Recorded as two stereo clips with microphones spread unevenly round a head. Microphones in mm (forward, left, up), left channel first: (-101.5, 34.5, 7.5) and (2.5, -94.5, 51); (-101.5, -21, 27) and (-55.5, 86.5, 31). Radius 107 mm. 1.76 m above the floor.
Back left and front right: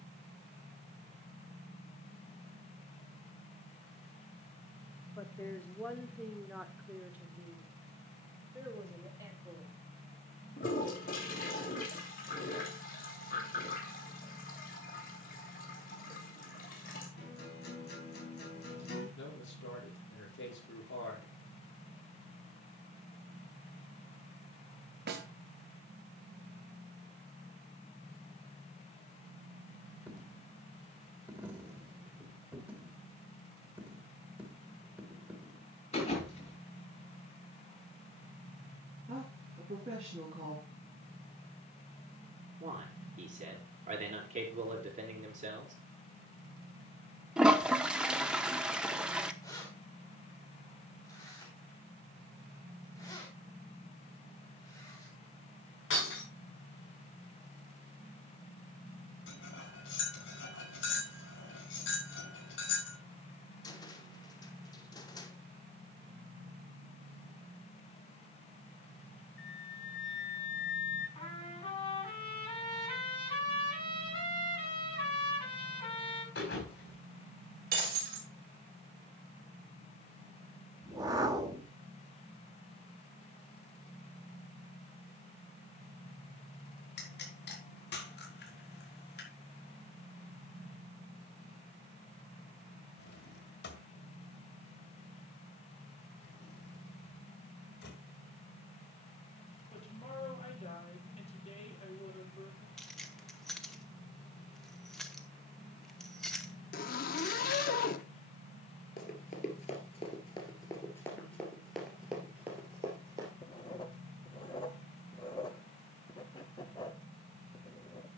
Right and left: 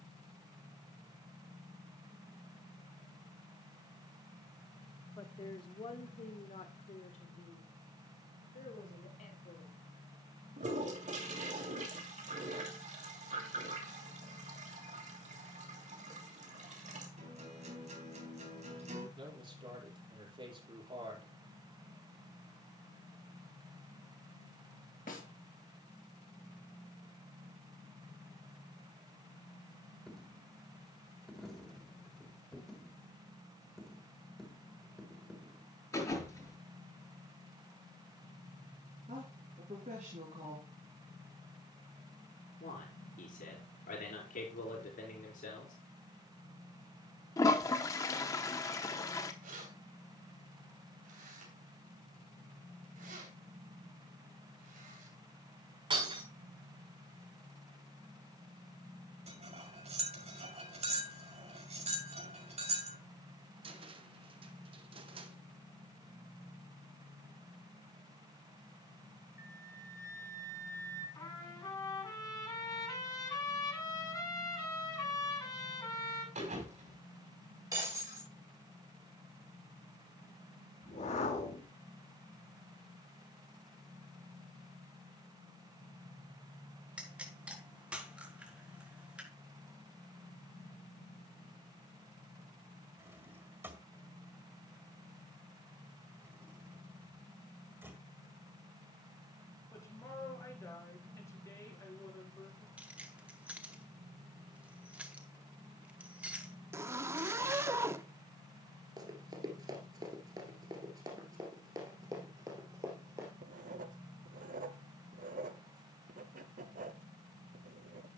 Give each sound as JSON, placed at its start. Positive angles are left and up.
{"t": 5.2, "sound": "a woman speaking", "azimuth_deg": -155, "distance_m": 0.8}
{"t": 10.6, "sound": "a toilet flushing", "azimuth_deg": 75, "distance_m": 2.5}
{"t": 17.2, "sound": "a guitar", "azimuth_deg": 80, "distance_m": 4.0}
{"t": 19.2, "sound": "a man speaking", "azimuth_deg": 110, "distance_m": 6.0}
{"t": 25.1, "sound": "a snare drum", "azimuth_deg": -65, "distance_m": 1.9}
{"t": 30.1, "sound": "a dropped coin", "azimuth_deg": -25, "distance_m": 1.6}
{"t": 35.9, "sound": "a thud", "azimuth_deg": -175, "distance_m": 7.5}
{"t": 39.1, "sound": "a woman speaking", "azimuth_deg": 10, "distance_m": 3.5}
{"t": 42.6, "sound": "a man speaking", "azimuth_deg": -95, "distance_m": 5.0}
{"t": 47.4, "sound": "a toilet flushing", "azimuth_deg": -85, "distance_m": 0.8}
{"t": 49.4, "sound": "keys jangling", "azimuth_deg": 50, "distance_m": 3.5}
{"t": 55.9, "sound": "breaking glass", "azimuth_deg": 110, "distance_m": 6.0}
{"t": 59.3, "sound": "cutlery clinking", "azimuth_deg": 90, "distance_m": 6.0}
{"t": 63.6, "sound": "a cupboard door", "azimuth_deg": 50, "distance_m": 0.9}
{"t": 69.4, "sound": "a flute", "azimuth_deg": 130, "distance_m": 2.5}
{"t": 71.2, "sound": "a trumpet", "azimuth_deg": -170, "distance_m": 7.5}
{"t": 76.3, "sound": "a thud", "azimuth_deg": 80, "distance_m": 5.0}
{"t": 77.7, "sound": "breaking glass", "azimuth_deg": -5, "distance_m": 3.5}
{"t": 80.8, "sound": "a whoosh", "azimuth_deg": -100, "distance_m": 1.8}
{"t": 87.0, "sound": "a pop", "azimuth_deg": 145, "distance_m": 4.0}
{"t": 93.0, "sound": "a drawer", "azimuth_deg": 130, "distance_m": 2.0}
{"t": 99.7, "sound": "a woman speaking", "azimuth_deg": 180, "distance_m": 4.5}
{"t": 102.8, "sound": "keys jangling", "azimuth_deg": 5, "distance_m": 0.7}
{"t": 106.7, "sound": "a zipper", "azimuth_deg": 110, "distance_m": 0.6}
{"t": 109.0, "sound": "running footsteps", "azimuth_deg": 90, "distance_m": 2.0}
{"t": 113.4, "sound": "writing", "azimuth_deg": 60, "distance_m": 0.7}